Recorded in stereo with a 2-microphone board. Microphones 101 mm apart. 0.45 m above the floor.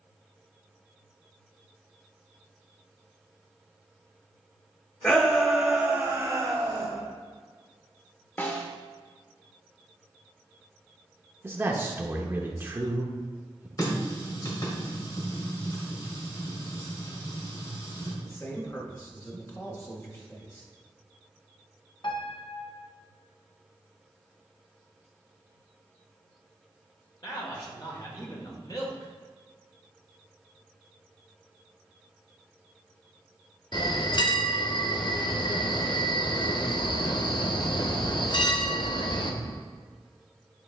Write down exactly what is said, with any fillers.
Is that story really true? Same purpose as in the tall soldier's face. Now I shall not have even enough milk.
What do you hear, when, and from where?
5.0 s a shout: 20° left (ahead or behind), 1.3 m; by 6.9 s 45° right (ahead or behind), 1.6 m
8.4 s a snare drum: 20° left (ahead or behind), 0.9 m
11.4 s a man speaking: 20° right (ahead or behind), 0.8 m
13.8 s a running tap: 40° left (ahead or behind), 1.5 m
18.2 s a man speaking: 30° left (ahead or behind), 0.9 m
22.0 s a piano: 50° left (ahead or behind), 0.5 m
27.2 s a man speaking: 40° left (ahead or behind), 1.4 m
33.7 s a bell: 50° left (ahead or behind), 0.5 m